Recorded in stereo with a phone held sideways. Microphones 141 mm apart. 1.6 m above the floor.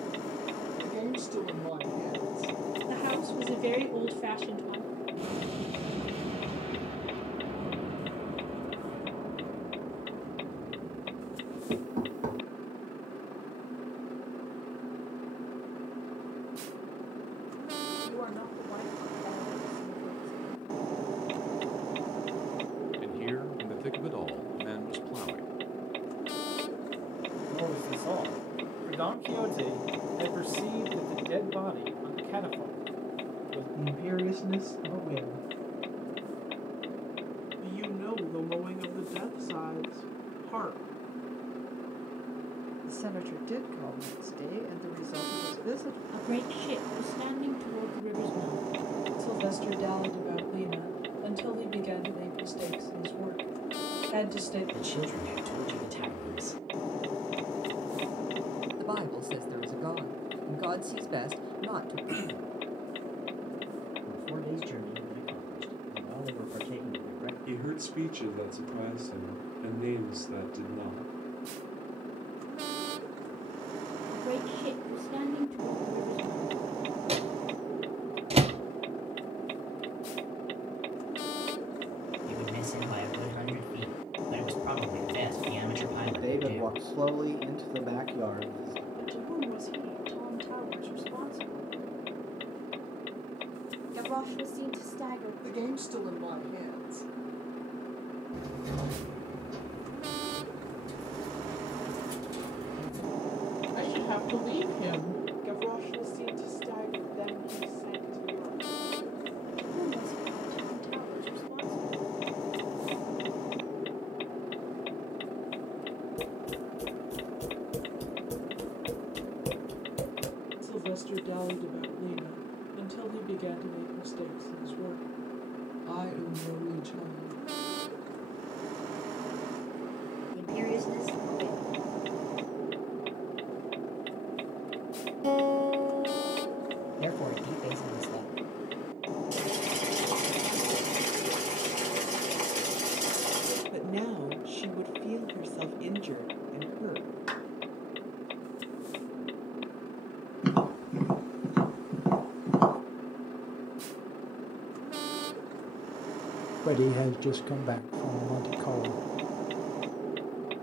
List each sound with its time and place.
0.8 s a woman speaking: 60° right (ahead or behind), 2 m
2.9 s a woman speaking: 70° right (ahead or behind), 1.7 m
5.2 s an explosion: 45° right (ahead or behind), 1.4 m
11.7 s knocking: 70° right (ahead or behind), 0.9 m
18.0 s a woman speaking: 30° left (ahead or behind), 1.3 m
23.0 s a man speaking: 5° left (ahead or behind), 0.6 m
27.5 s a man speaking: 15° right (ahead or behind), 1.1 m
33.8 s a woman speaking: 10° right (ahead or behind), 1.4 m
37.6 s a woman speaking: 5° right (ahead or behind), 1.2 m
42.9 s a woman speaking: 15° right (ahead or behind), 0.7 m
46.1 s a woman speaking: 55° right (ahead or behind), 1.0 m
49.2 s a woman speaking: 70° right (ahead or behind), 3 m
54.7 s a woman speaking: 55° right (ahead or behind), 1.7 m
58.8 s a woman speaking: 35° right (ahead or behind), 0.7 m
62.1 s throat clearing: 20° left (ahead or behind), 1.2 m
64.0 s a man speaking: 50° right (ahead or behind), 1.9 m
67.5 s a man speaking: 70° right (ahead or behind), 1.6 m
74.1 s a woman speaking: 55° right (ahead or behind), 0.8 m
77.1 s a microwave: 45° right (ahead or behind), 0.5 m
82.3 s a man speaking: 75° right (ahead or behind), 3.5 m
86.0 s a man speaking: 30° right (ahead or behind), 1.0 m
89.0 s a woman speaking: 80° right, 3.5 m
93.9 s a woman speaking: 25° right (ahead or behind), 1.3 m
95.4 s a woman speaking: 40° right (ahead or behind), 1.6 m
98.3 s a cupboard door: 25° right (ahead or behind), 2.5 m
103.8 s a woman speaking: 30° left (ahead or behind), 1.9 m
105.4 s a woman speaking: 25° right (ahead or behind), 2.5 m
109.5 s a woman speaking: 80° right, 1.6 m
116.2 s tapping: 50° left (ahead or behind), 1.1 m
120.6 s a woman speaking: 45° left (ahead or behind), 1.6 m
125.9 s a woman speaking: centre (ahead or behind), 1.6 m
130.3 s a woman speaking: 75° right (ahead or behind), 3.5 m
135.2 s a guitar: 60° right (ahead or behind), 1.3 m
137.0 s a man speaking: 45° left (ahead or behind), 0.7 m
139.3 s boiling: 65° right (ahead or behind), 2.5 m
143.7 s a woman speaking: 50° right (ahead or behind), 0.7 m
147.3 s a clap: 5° left (ahead or behind), 2 m
150.4 s tapping: 5° right (ahead or behind), 1.3 m
156.7 s a man speaking: 30° left (ahead or behind), 0.5 m